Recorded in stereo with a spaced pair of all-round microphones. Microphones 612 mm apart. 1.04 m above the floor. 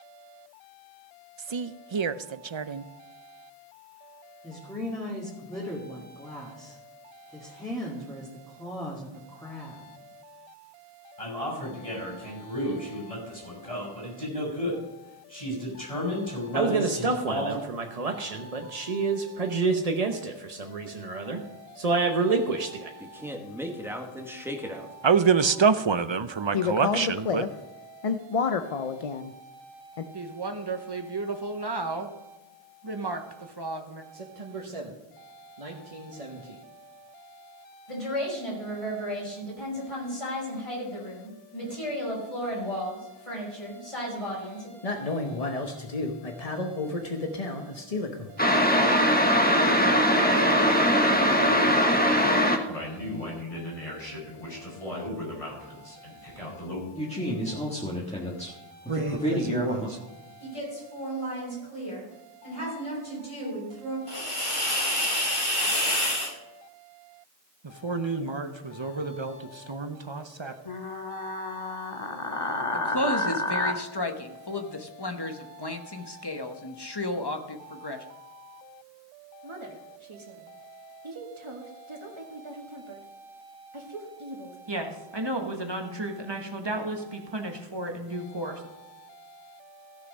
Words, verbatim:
"See here," said Sheridan. His green eyes glittered like glass. His hands were as the claws of a crab. I've offered to get her a kangaroo if she would let this one go, but it did no good. She's determined to run. I was going to stuff one of them for my collection, but she is prejudiced against it for some reason or other. So I have relinquished the idea. You can't make it out, then shake it out. I was going to stuff one of them for my he collection, the cliff but... and waterfall again. And he's wonderfully beautiful now, remarked the frogman. September seventh, nineteen seventeen. The duration of the reverberation depends upon the size and height of the room, material of floor and walls, furniture, size of audience. Not knowing what else to do, I paddled over to the town of Steilacoom. But I knew I needed an airship in which to fly over the mountains and pick out the local. Eugene is also in attendance. Prevailing air was. He gets four lines clear and has enough to do with throw. The forenoon march was over the belt of storm-tossed sapling. The close is very striking, full of the splendors of glancing scales and shrill octave progression. "Mother," she said, "eating toast does not make me better tempered. I feel evil." "Yes, I know it was an untruth, and I shall doubtless be punished for it in due course."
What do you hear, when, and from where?
1.4 s a woman speaking: 50° right (ahead or behind), 0.6 m
4.4 s a woman speaking: 5° left (ahead or behind), 2.5 m
11.2 s a man speaking: 70° left (ahead or behind), 7 m
16.5 s a man speaking: 80° right, 1.0 m
23.0 s a man speaking: 5° right (ahead or behind), 1.7 m
25.0 s a man speaking: 50° right (ahead or behind), 0.6 m
26.5 s a woman speaking: 65° left (ahead or behind), 0.7 m
30.1 s a woman speaking: 40° right (ahead or behind), 1.1 m
34.1 s a man speaking: 65° right (ahead or behind), 1.4 m
37.9 s a woman speaking: 60° left (ahead or behind), 5.5 m
44.8 s a man speaking: 75° left (ahead or behind), 1.1 m
48.4 s boiling: 15° left (ahead or behind), 1.2 m
52.7 s a man speaking: 70° left (ahead or behind), 5 m
57.0 s a man speaking: 10° left (ahead or behind), 1.7 m
58.9 s a man speaking: 55° right (ahead or behind), 1.2 m
60.4 s a woman speaking: 65° left (ahead or behind), 7.5 m
64.1 s a hiss: 55° left (ahead or behind), 2.5 m
67.6 s a man speaking: 45° right (ahead or behind), 1.0 m
70.7 s frying: 55° left (ahead or behind), 1.0 m
72.7 s a woman speaking: 40° left (ahead or behind), 1.1 m
79.4 s a woman speaking: 50° right (ahead or behind), 1.8 m
84.7 s a woman speaking: 45° right (ahead or behind), 1.6 m